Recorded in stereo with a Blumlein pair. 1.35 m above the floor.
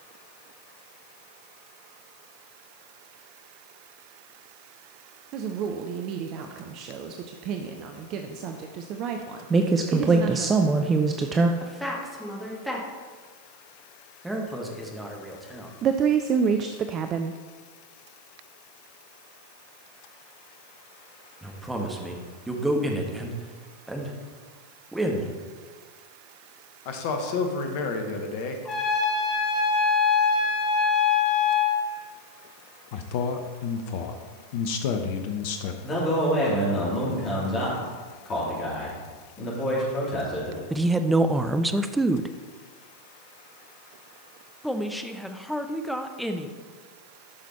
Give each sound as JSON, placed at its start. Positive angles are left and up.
{"t": 5.3, "sound": "a woman speaking", "azimuth_deg": -40, "distance_m": 0.7}
{"t": 9.5, "sound": "a woman speaking", "azimuth_deg": -20, "distance_m": 0.6}
{"t": 11.6, "sound": "a woman speaking", "azimuth_deg": 5, "distance_m": 2.0}
{"t": 14.2, "sound": "a man speaking", "azimuth_deg": -5, "distance_m": 1.7}
{"t": 15.8, "sound": "a woman speaking", "azimuth_deg": -30, "distance_m": 0.5}
{"t": 21.4, "sound": "a man speaking", "azimuth_deg": -5, "distance_m": 1.6}
{"t": 26.9, "sound": "a man speaking", "azimuth_deg": 50, "distance_m": 1.4}
{"t": 28.6, "sound": "a trumpet", "azimuth_deg": 15, "distance_m": 2.5}
{"t": 32.9, "sound": "a man speaking", "azimuth_deg": 50, "distance_m": 0.8}
{"t": 35.8, "sound": "a man speaking", "azimuth_deg": 25, "distance_m": 3.5}
{"t": 40.7, "sound": "a woman speaking", "azimuth_deg": -10, "distance_m": 0.6}
{"t": 44.6, "sound": "a woman speaking", "azimuth_deg": 0, "distance_m": 0.8}